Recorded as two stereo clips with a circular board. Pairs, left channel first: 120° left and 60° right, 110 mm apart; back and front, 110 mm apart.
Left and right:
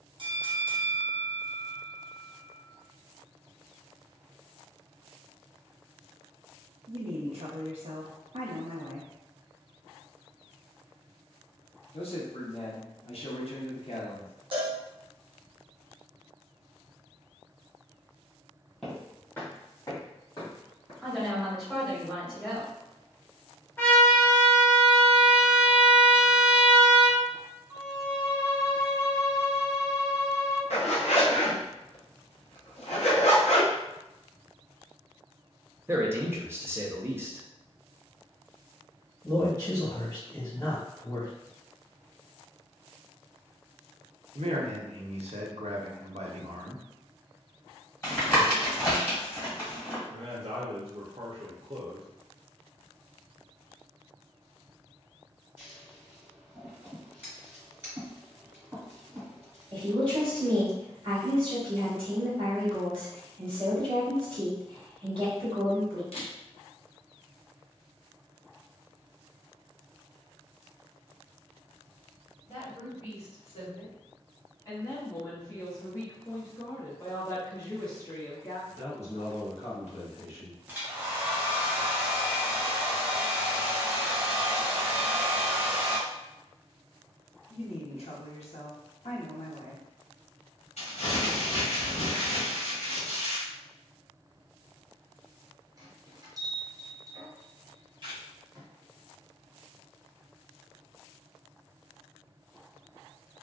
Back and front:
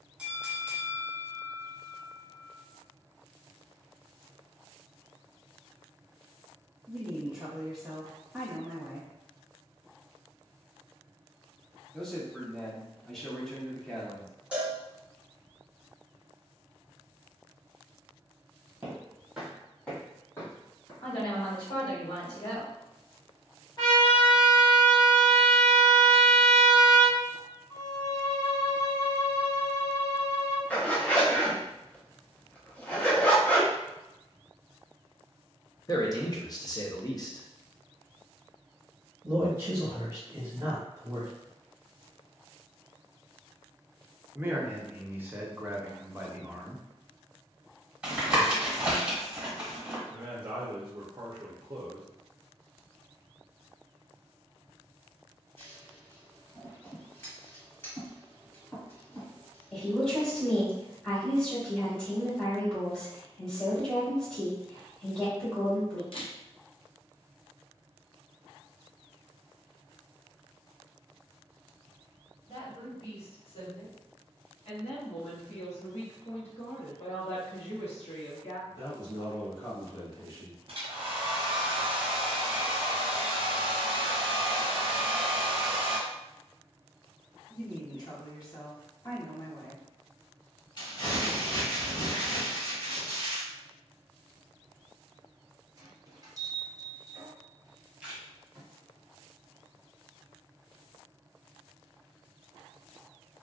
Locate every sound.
0.2 s a bell: 75° right, 0.7 m
6.9 s a woman speaking: 80° right, 0.6 m
11.9 s a man speaking: 95° left, 0.6 m
14.5 s a cowbell: 75° right, 1.1 m
18.8 s footsteps: 45° left, 1.4 m; by 20.9 s 135° left, 1.9 m
21.0 s a woman speaking: 140° right, 1.4 m
23.8 s a trumpet: straight behind, 0.9 m
27.7 s a violin: 125° right, 0.6 m
30.7 s a zipper: 105° left, 0.6 m
35.9 s a man speaking: 125° right, 0.6 m
39.2 s a man speaking: 60° left, 1.0 m
44.4 s a man speaking: 70° right, 0.6 m
48.0 s tapping: 70° left, 1.3 m
50.1 s a man speaking: 40° right, 0.5 m
55.6 s scissors: 120° right, 1.6 m
59.7 s a woman speaking: 100° right, 1.1 m
66.1 s a camera shutter: 145° left, 0.6 m
72.5 s a woman speaking: 150° left, 1.2 m
74.7 s a woman speaking: 175° left, 0.7 m
78.7 s a man speaking: 130° left, 1.3 m
80.7 s a hair dryer: 15° left, 0.6 m
87.5 s a woman speaking: 130° left, 0.9 m
90.8 s crumpling: 130° left, 1.2 m
95.8 s a bell: 30° right, 0.6 m
97.6 s a camera shutter: 75° right, 1.0 m